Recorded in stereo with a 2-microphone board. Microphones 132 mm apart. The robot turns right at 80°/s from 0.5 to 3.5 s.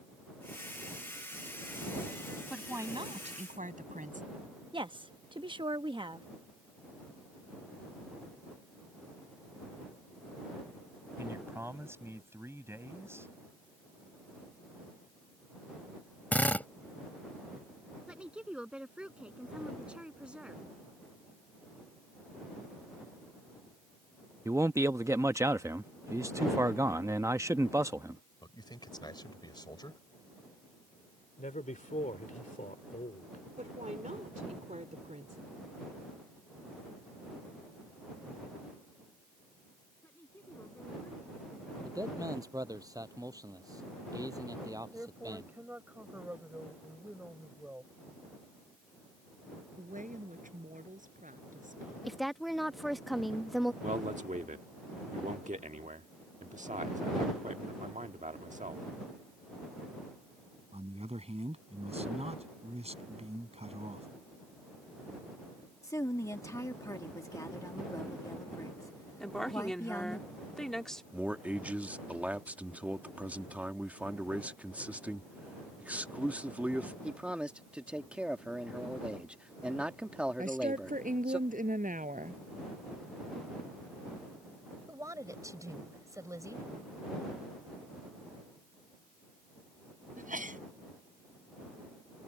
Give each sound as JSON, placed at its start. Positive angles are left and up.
{"t": 2.5, "sound": "a woman speaking", "azimuth_deg": 180}
{"t": 4.7, "sound": "a woman speaking", "side_deg": -40}
{"t": 11.2, "sound": "a man speaking", "side_deg": -20}
{"t": 16.3, "sound": "a drill", "side_deg": 10}
{"t": 18.1, "sound": "a woman speaking", "side_deg": -5}
{"t": 24.4, "sound": "a man speaking", "side_deg": -20}
{"t": 28.4, "sound": "a man speaking", "side_deg": 35}
{"t": 31.4, "sound": "a man speaking", "side_deg": 70}
{"t": 33.6, "sound": "a woman speaking", "side_deg": -70}
{"t": 40.0, "sound": "a woman speaking", "side_deg": 15}
{"t": 41.9, "sound": "a man speaking", "side_deg": -25}
{"t": 44.9, "sound": "a man speaking", "side_deg": -15}
{"t": 49.8, "sound": "a woman speaking", "side_deg": -75}
{"t": 52.1, "sound": "a woman speaking", "side_deg": 0}
{"t": 53.8, "sound": "a man speaking", "side_deg": -65}
{"t": 60.7, "sound": "a man speaking", "side_deg": -50}
{"t": 65.8, "sound": "a woman speaking", "side_deg": 25}
{"t": 69.2, "sound": "a woman speaking", "side_deg": 5}
{"t": 71.1, "sound": "a man speaking", "side_deg": -10}
{"t": 77.0, "sound": "a man speaking", "side_deg": -10}
{"t": 80.4, "sound": "a woman speaking", "side_deg": -85}
{"t": 84.9, "sound": "a woman speaking", "side_deg": -25}
{"t": 90.2, "sound": "a sneeze", "side_deg": -80}